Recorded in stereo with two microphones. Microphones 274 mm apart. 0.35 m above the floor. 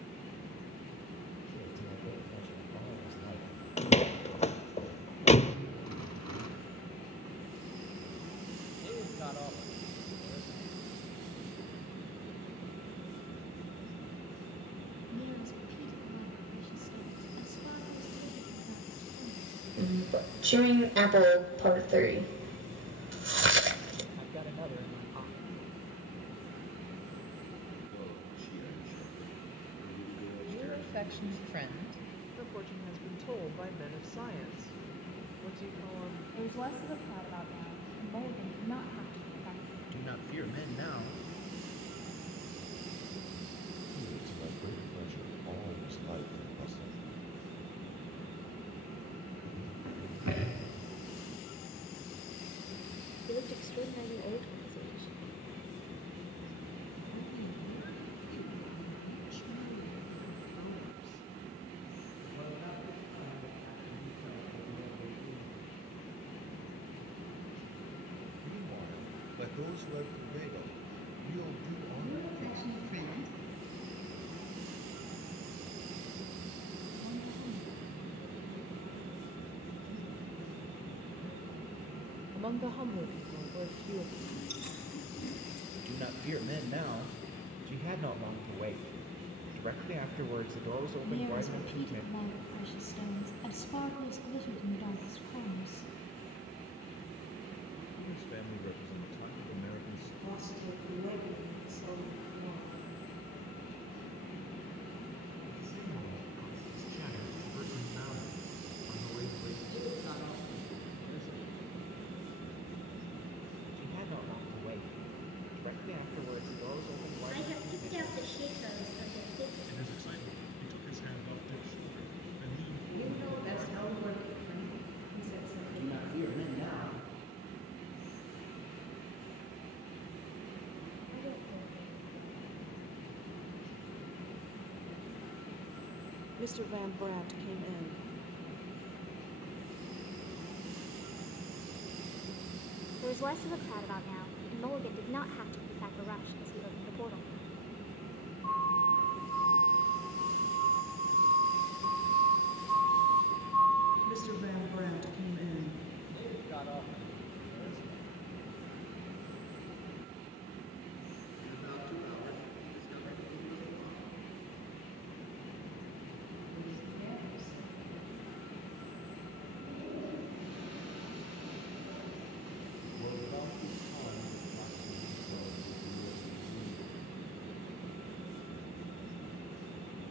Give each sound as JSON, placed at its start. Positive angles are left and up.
{"t": 1.5, "sound": "a man speaking", "side_deg": 20, "distance_m": 6.5}
{"t": 3.8, "sound": "a door slam", "side_deg": 25, "distance_m": 0.5}
{"t": 5.8, "sound": "a rattle", "side_deg": -70, "distance_m": 1.9}
{"t": 8.8, "sound": "a man speaking", "side_deg": 5, "distance_m": 1.9}
{"t": 15.1, "sound": "a woman speaking", "side_deg": -55, "distance_m": 2.5}
{"t": 19.8, "sound": "chewing", "side_deg": -45, "distance_m": 0.5}
{"t": 24.2, "sound": "a man speaking", "side_deg": -20, "distance_m": 1.0}
{"t": 27.9, "sound": "a man speaking", "side_deg": 45, "distance_m": 5.0}
{"t": 30.4, "sound": "a woman speaking", "side_deg": -30, "distance_m": 1.3}
{"t": 32.4, "sound": "a woman speaking", "side_deg": 0, "distance_m": 1.2}
{"t": 36.4, "sound": "a woman speaking", "side_deg": 5, "distance_m": 1.8}
{"t": 39.8, "sound": "a man speaking", "side_deg": 50, "distance_m": 1.3}
{"t": 44.0, "sound": "a man speaking", "side_deg": -20, "distance_m": 2.0}
{"t": 49.5, "sound": "a drawer", "side_deg": -90, "distance_m": 7.0}
{"t": 53.3, "sound": "a woman speaking", "side_deg": 30, "distance_m": 1.2}
{"t": 57.1, "sound": "a woman speaking", "side_deg": 60, "distance_m": 3.5}
{"t": 62.2, "sound": "a man speaking", "side_deg": -50, "distance_m": 4.0}
{"t": 68.4, "sound": "a man speaking", "side_deg": -40, "distance_m": 1.3}
{"t": 72.0, "sound": "a woman speaking", "side_deg": -30, "distance_m": 6.5}
{"t": 77.0, "sound": "a woman speaking", "side_deg": -65, "distance_m": 2.0}
{"t": 82.3, "sound": "a woman speaking", "side_deg": -20, "distance_m": 1.1}
{"t": 84.2, "sound": "chewing", "side_deg": 35, "distance_m": 5.5}
{"t": 85.7, "sound": "a man speaking", "side_deg": -30, "distance_m": 1.6}
{"t": 87.7, "sound": "a man speaking", "side_deg": -30, "distance_m": 1.1}
{"t": 91.0, "sound": "a woman speaking", "side_deg": 20, "distance_m": 3.5}
{"t": 98.0, "sound": "a man speaking", "side_deg": 40, "distance_m": 1.1}
{"t": 100.2, "sound": "a woman speaking", "side_deg": -80, "distance_m": 8.0}
{"t": 105.5, "sound": "a man speaking", "side_deg": -10, "distance_m": 3.5}
{"t": 109.7, "sound": "a man speaking", "side_deg": -15, "distance_m": 4.0}
{"t": 113.8, "sound": "a man speaking", "side_deg": -25, "distance_m": 1.6}
{"t": 117.3, "sound": "a woman speaking", "side_deg": -45, "distance_m": 4.5}
{"t": 119.7, "sound": "a man speaking", "side_deg": 50, "distance_m": 2.0}
{"t": 122.9, "sound": "a woman speaking", "side_deg": -55, "distance_m": 7.0}
{"t": 125.6, "sound": "a man speaking", "side_deg": -65, "distance_m": 10.0}
{"t": 131.1, "sound": "a woman speaking", "side_deg": -40, "distance_m": 1.8}
{"t": 136.4, "sound": "a woman speaking", "side_deg": -20, "distance_m": 0.8}
{"t": 143.0, "sound": "a woman speaking", "side_deg": 5, "distance_m": 0.8}
{"t": 148.4, "sound": "a siren", "side_deg": -45, "distance_m": 3.0}
{"t": 154.1, "sound": "a woman speaking", "side_deg": -45, "distance_m": 4.5}
{"t": 156.1, "sound": "a man speaking", "side_deg": 10, "distance_m": 2.0}
{"t": 161.4, "sound": "a man speaking", "side_deg": 45, "distance_m": 5.5}
{"t": 166.5, "sound": "a woman speaking", "side_deg": -80, "distance_m": 9.0}
{"t": 169.5, "sound": "a toilet flushing", "side_deg": -60, "distance_m": 7.0}
{"t": 172.8, "sound": "a man speaking", "side_deg": 35, "distance_m": 2.5}